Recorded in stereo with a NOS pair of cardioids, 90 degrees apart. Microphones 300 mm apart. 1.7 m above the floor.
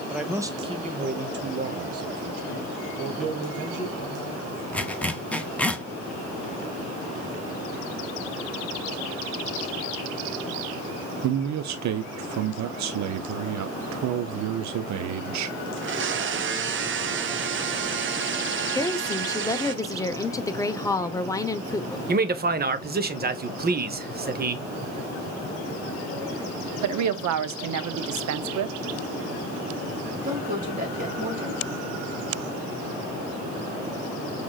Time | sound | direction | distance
0.1 | a man speaking | straight ahead | 1.0 m
4.7 | a zipper | 5° left | 0.8 m
11.2 | a man speaking | 65° right | 0.6 m
15.8 | a blender | 40° right | 0.6 m
18.8 | a woman speaking | 10° left | 0.9 m
22.1 | a man speaking | 30° right | 1.0 m
26.8 | a woman speaking | 70° right | 0.8 m
30.2 | a woman speaking | 25° right | 2.5 m